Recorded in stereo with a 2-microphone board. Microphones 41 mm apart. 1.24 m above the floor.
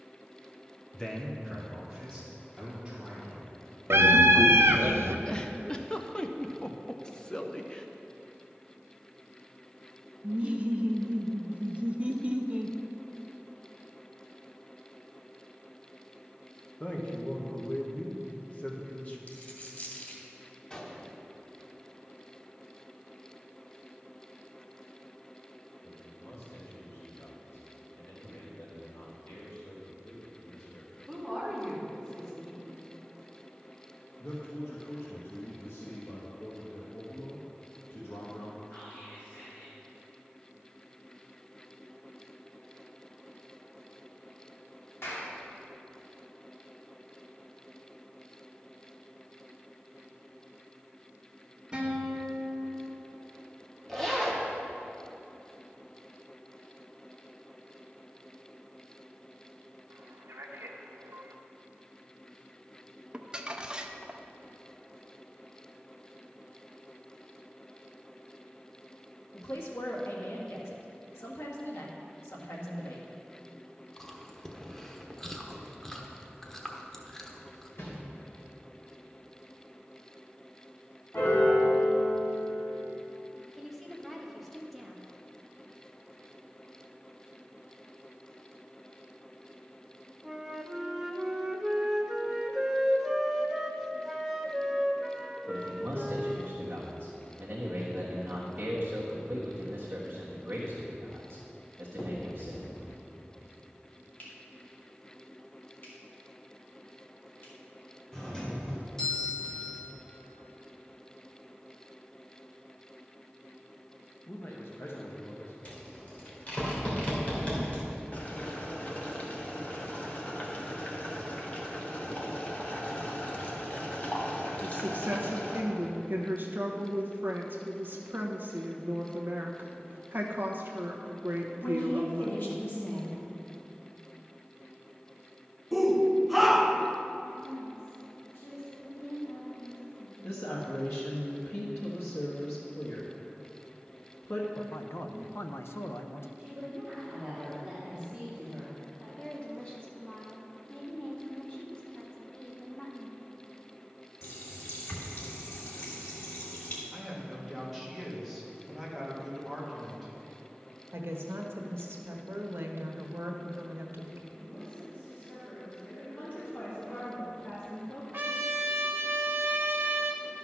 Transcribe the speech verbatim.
Then try boxes. Don't try food. Oh, no, silly. Thank you, Uncle Wiggily, said the fish. But you must introduce me, doctor, at any rate, as I'm very sorry to put you through this surgery. Who are you? Says he. The culture coach went to the city by the port of El Pueblo to drive around. I'll be in a second. The place where a man gets it. Sometimes in the neck, sometimes in the bacon. Can you see the bread if you stoop down? But you must introduce me, gods. At any rate, let me not very sorry to put you through this surgery in the greatest of regards, Mister Magnificent. Moonlight was present when the mothers called. The success of England in her struggle with France for the supremacy of North America had cost her a great When deal he of had finished, he bloodshed. said, Thanks. Cheers to the Queen of Kentucky. This operation will repeat until the server is clear. Put But by God and upon my soul, I want to. She would not, however, let him speak to her. A very delicious filet, maybe made from the cheapest cuts of beef and mutton. I have no doubt she is, but I got a good argument. I guess not, said Missus Pepper, laying down her work and going up to the kitchen. Yes, Missus Pepper, it's very once or twice a gargle, passing coke.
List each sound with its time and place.
0.9 s a man speaking: 20° left (ahead or behind), 0.8 m; by 3.5 s 10° right (ahead or behind), 3.5 m
3.9 s a scream: 70° right (ahead or behind), 0.8 m
5.2 s a giggle: 20° left (ahead or behind), 0.6 m
10.2 s laughter: 30° right (ahead or behind), 0.6 m
16.8 s a man speaking: 30° left (ahead or behind), 1.4 m
19.3 s a dropped coin: 40° left (ahead or behind), 2 m
20.7 s a gunshot: 20° left (ahead or behind), 0.9 m
25.8 s a man speaking: 90° left, 3 m
31.1 s a woman speaking: 10° left (ahead or behind), 3 m
34.2 s a man speaking: 80° left, 1.7 m
38.7 s whispering: 40° left (ahead or behind), 3 m
45.0 s a clap: 65° left (ahead or behind), 2.5 m
51.7 s a guitar: 20° right (ahead or behind), 2 m
53.9 s a zipper: 10° left (ahead or behind), 1.7 m
59.9 s a man speaking: 80° right, 1.4 m
63.1 s crumpling: 20° right (ahead or behind), 0.5 m
69.3 s a woman speaking: 75° left (ahead or behind), 1.8 m
74.0 s chewing: 15° left (ahead or behind), 1.0 m
77.8 s a whoosh: 75° left (ahead or behind), 3 m
81.1 s a piano: 70° left (ahead or behind), 3.5 m
83.5 s a woman speaking: 5° left (ahead or behind), 1.4 m
90.2 s a flute: 10° right (ahead or behind), 0.7 m
95.5 s a man speaking: 40° right (ahead or behind), 1.5 m
102.0 s a finger snap: 45° left (ahead or behind), 2 m
108.1 s a doorbell: 15° left (ahead or behind), 1.7 m
114.3 s a man speaking: 55° left (ahead or behind), 1.0 m
115.7 s a rattle: 35° left (ahead or behind), 3 m
118.1 s boiling: 40° left (ahead or behind), 1.5 m
124.6 s a woman speaking: 50° right (ahead or behind), 1.2 m
131.6 s a woman speaking: 50° left (ahead or behind), 2.5 m
135.7 s a shout: centre (ahead or behind), 0.8 m
137.2 s a woman speaking: 75° left (ahead or behind), 1.7 m
140.2 s a woman speaking: 70° left (ahead or behind), 1.4 m
144.6 s a man speaking: 70° left (ahead or behind), 0.7 m
146.4 s a woman speaking: 20° right (ahead or behind), 2.5 m
149.2 s a woman speaking: 25° left (ahead or behind), 1.8 m
154.2 s a running tap: 65° left (ahead or behind), 1.9 m
156.9 s a man speaking: centre (ahead or behind), 2.5 m
160.9 s a woman speaking: 65° right (ahead or behind), 1.2 m
164.3 s a woman speaking: 40° left (ahead or behind), 3 m
166.2 s a woman speaking: 40° left (ahead or behind), 2 m
168.1 s a trumpet: 50° right (ahead or behind), 1.0 m